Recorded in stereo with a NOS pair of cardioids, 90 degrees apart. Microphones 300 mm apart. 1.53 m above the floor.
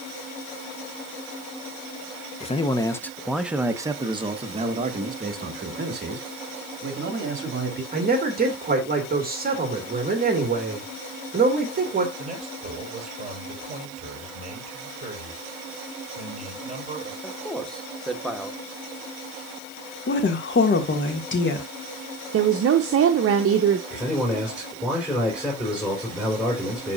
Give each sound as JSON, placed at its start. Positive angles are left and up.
{"t": 2.4, "sound": "a man speaking", "azimuth_deg": 25, "distance_m": 1.1}
{"t": 7.9, "sound": "a man speaking", "azimuth_deg": -30, "distance_m": 2.5}
{"t": 12.2, "sound": "a man speaking", "azimuth_deg": -25, "distance_m": 6.5}
{"t": 17.2, "sound": "a man speaking", "azimuth_deg": 0, "distance_m": 1.6}
{"t": 20.1, "sound": "a woman speaking", "azimuth_deg": 40, "distance_m": 2.5}
{"t": 22.3, "sound": "a woman speaking", "azimuth_deg": -50, "distance_m": 1.0}
{"t": 23.9, "sound": "a man speaking", "azimuth_deg": -5, "distance_m": 4.5}